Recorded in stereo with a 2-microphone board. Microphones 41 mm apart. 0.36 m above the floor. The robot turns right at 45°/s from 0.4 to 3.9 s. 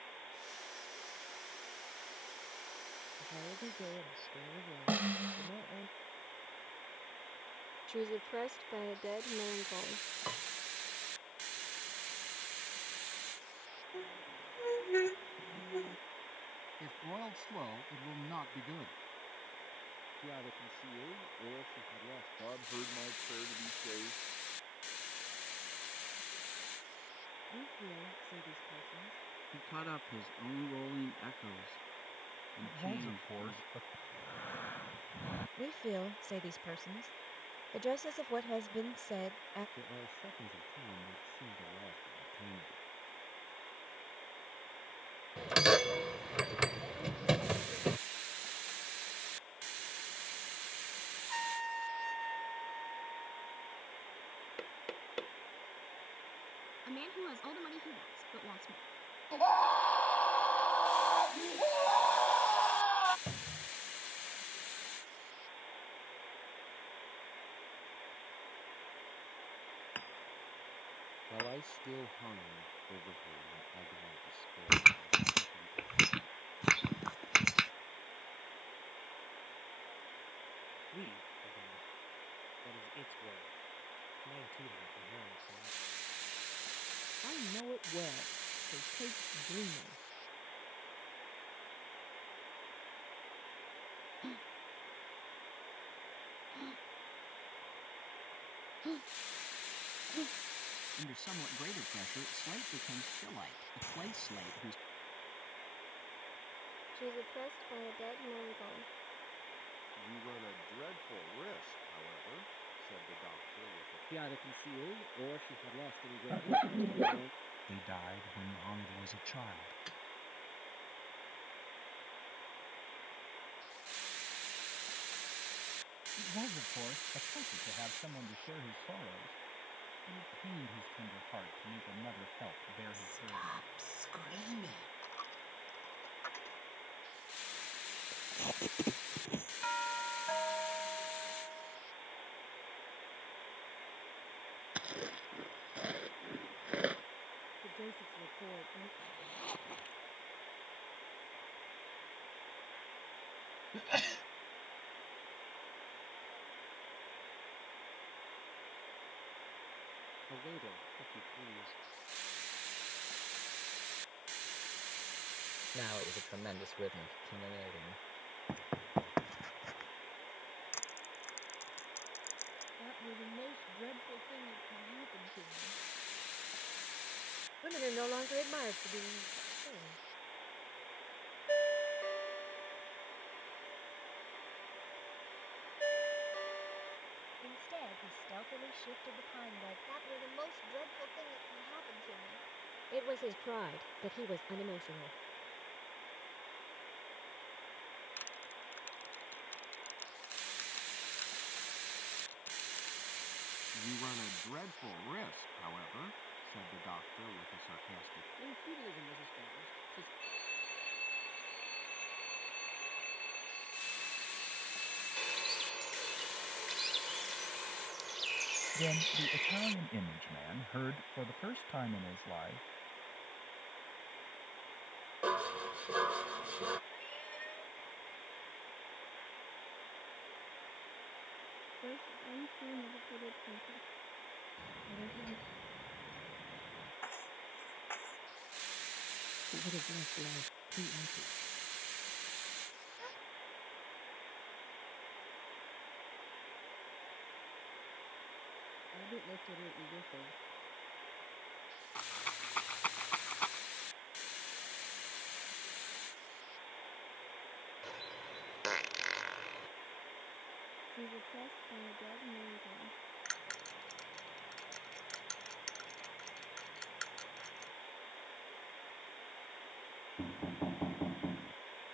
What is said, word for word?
The higher they go on a scale of life, the more on. She was oppressed by a dead melancholy. If boiled slow, it will not be good. She either concealed, or she had left. God heard my prayer to be saved. We hear, say these persons. He caught up his own rolling echoes and changed, of course. We feel, say these persons, the justice of what has been said. At there are seconds of time which seem to last an eternity. A man who has all the money he wants, but wants more. While I still hung over her in agony of despair, we, again. That is its word. Mine too has a coherent sound. I know it well, so take Demos. Under somewhat greater pressure, slate becomes phyllite, a clay slate whose... She was oppressed by a dead melancholy. You run a dreadful risk, however, said the doctor with a... She either concealed, or she had lost any great interest in her own... They died when Mohammed was a child. It was, of course, a comfort to have someone to share his sorrows, but it pained his tender heart to make another help bear his burden. Stop screaming! For Joseph's report and... A waiter, if you please. Now it was a tremendous rhythmic cannonading. That were the most dreadful thing that could happen to me. Women are no longer admired for doing such things. Instead, he stealthily shifted the pine bed. That were the most dreadful thing that could happen to me. It was his pride that he was unemotional. You run a dreadful risk, however, said the doctor with a sarcastic... When feudalism was established, says... Then the Italian image man heard for the first time in his life voice of unpremeditated thinking. Therefore, it would have left life too empty. Albert looked at her eager face. She was oppressed by a dead melancholy.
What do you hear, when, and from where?
3.2 s a woman speaking: 10° right; by 5.9 s 25° left
4.9 s a snare drum: 50° right (ahead or behind)
7.9 s a woman speaking: 20° right (ahead or behind)
10.3 s a piano: 15° right (ahead or behind)
13.9 s a squeak: 80° left
16.8 s a man speaking: 25° right (ahead or behind)
20.2 s a man speaking: 25° left (ahead or behind)
22.4 s a man speaking: 60° left (ahead or behind)
27.5 s a woman speaking: 70° left (ahead or behind)
29.5 s a man speaking: 30° left (ahead or behind)
32.6 s a man speaking: 40° left (ahead or behind)
33.9 s breathing: 60° left (ahead or behind)
35.6 s a woman speaking: 10° left (ahead or behind)
39.8 s a man speaking: 70° left (ahead or behind)
45.4 s a bell: 15° right (ahead or behind)
51.3 s a trumpet: 10° left (ahead or behind)
54.6 s knocking: 10° left (ahead or behind)
56.9 s a woman speaking: 20° left (ahead or behind)
59.3 s a scream: 40° left (ahead or behind)
63.3 s a cupboard door: 5° right (ahead or behind)
70.0 s hammering: 50° left (ahead or behind)
71.3 s a man speaking: 20° left (ahead or behind)
74.7 s a pop: 10° right (ahead or behind)
80.9 s a man speaking: 50° left (ahead or behind)
87.2 s a woman speaking: 35° left (ahead or behind)
94.2 s a gasp: 10° left (ahead or behind)
101.0 s a man speaking: 25° left (ahead or behind)
103.8 s frying: 75° left (ahead or behind)
107.0 s a woman speaking: 40° left (ahead or behind)
110.0 s a man speaking: 25° left (ahead or behind)
114.1 s a man speaking: 55° left (ahead or behind)
116.3 s a dog barking: 50° right (ahead or behind)
117.7 s a man speaking: 30° left (ahead or behind)
119.8 s a microwave: 15° right (ahead or behind)
126.2 s a man speaking: 45° right (ahead or behind)
132.9 s whispering: 30° right (ahead or behind)
135.0 s a dropped coin: 90° left
138.1 s tape being pulled: 70° left (ahead or behind)
139.6 s a doorbell: 40° left (ahead or behind)
144.8 s chewing: 35° right (ahead or behind)
147.6 s a woman speaking: 65° left (ahead or behind)
149.0 s a zipper: 35° left (ahead or behind)
153.7 s a sneeze: centre (ahead or behind)
160.3 s a man speaking: 30° left (ahead or behind)
165.7 s a man speaking: 20° right (ahead or behind)
168.5 s running footsteps: 35° right (ahead or behind); by 169.9 s 5° left (ahead or behind)
170.7 s crushing: 70° left (ahead or behind)
172.8 s a woman speaking: 45° left (ahead or behind)
177.6 s a woman speaking: 20° right (ahead or behind)
181.5 s a ringtone: 50° left (ahead or behind)
187.4 s a woman speaking: 30° left (ahead or behind)
189.9 s a woman speaking: 5° right (ahead or behind)
192.9 s a woman speaking: 10° right (ahead or behind)
198.2 s crushing: 55° left (ahead or behind)
203.7 s a man speaking: 50° left (ahead or behind)
208.4 s a man speaking: 50° left (ahead or behind)
210.2 s a phone ringing: 35° left (ahead or behind)
215.2 s a bird: centre (ahead or behind)
218.8 s a man speaking: 50° left (ahead or behind)
225.2 s dishes clattering: 40° right (ahead or behind)
226.9 s a cat meowing: 35° left (ahead or behind)
231.8 s a woman speaking: 65° left (ahead or behind)
234.6 s a child speaking: 35° left (ahead or behind)
237.0 s keys jangling: 70° left (ahead or behind)
239.5 s a man speaking: 80° left
243.0 s a gasp: 25° left (ahead or behind)
248.9 s a woman speaking: 30° left (ahead or behind)
251.9 s a rattle: 40° left (ahead or behind)
257.8 s a bird: centre (ahead or behind)
260.9 s a woman speaking: 75° left (ahead or behind)
263.2 s a bell: 15° left (ahead or behind)
270.2 s knocking: 65° left (ahead or behind)